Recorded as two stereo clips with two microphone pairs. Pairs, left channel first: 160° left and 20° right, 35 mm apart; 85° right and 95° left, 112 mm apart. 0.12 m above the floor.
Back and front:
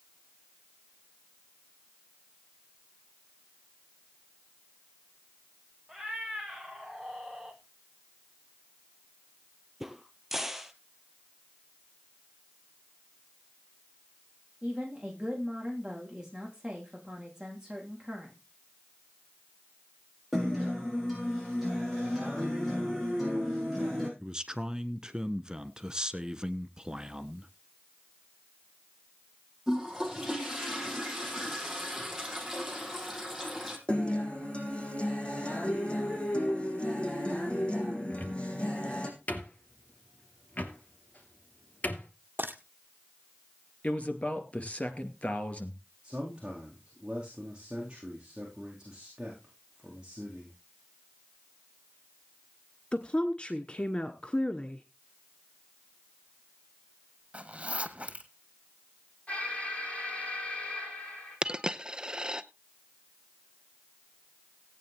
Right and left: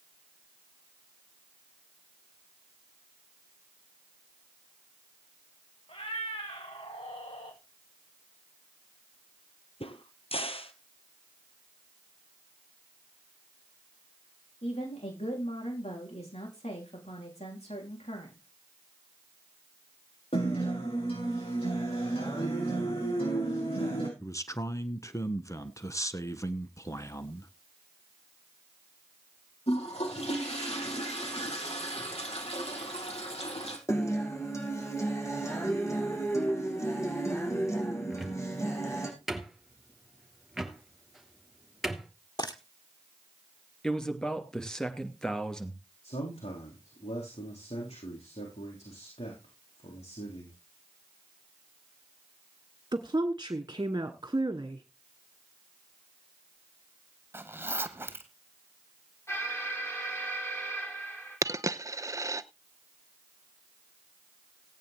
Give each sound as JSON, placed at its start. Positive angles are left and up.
{"t": 5.9, "sound": "a cat meowing", "azimuth_deg": -110, "distance_m": 5.5}
{"t": 9.8, "sound": "a crack", "azimuth_deg": -110, "distance_m": 1.2}
{"t": 14.6, "sound": "a woman speaking", "azimuth_deg": -100, "distance_m": 9.5}
{"t": 20.3, "sound": "a guitar", "azimuth_deg": -115, "distance_m": 7.0}
{"t": 24.2, "sound": "a man speaking", "azimuth_deg": -70, "distance_m": 1.1}
{"t": 29.7, "sound": "a toilet flushing", "azimuth_deg": -105, "distance_m": 4.5}
{"t": 33.9, "sound": "a guitar", "azimuth_deg": -150, "distance_m": 4.5}
{"t": 38.1, "sound": "a cupboard door", "azimuth_deg": -175, "distance_m": 3.0}
{"t": 42.4, "sound": "frying", "azimuth_deg": -35, "distance_m": 1.5}
{"t": 43.8, "sound": "a man speaking", "azimuth_deg": -165, "distance_m": 2.5}
{"t": 46.0, "sound": "a man speaking", "azimuth_deg": -90, "distance_m": 7.0}
{"t": 52.9, "sound": "a woman speaking", "azimuth_deg": 110, "distance_m": 1.3}
{"t": 57.3, "sound": "a zipper", "azimuth_deg": 25, "distance_m": 1.4}
{"t": 59.3, "sound": "an alarm", "azimuth_deg": -150, "distance_m": 5.5}
{"t": 61.4, "sound": "a dropped coin", "azimuth_deg": 35, "distance_m": 0.7}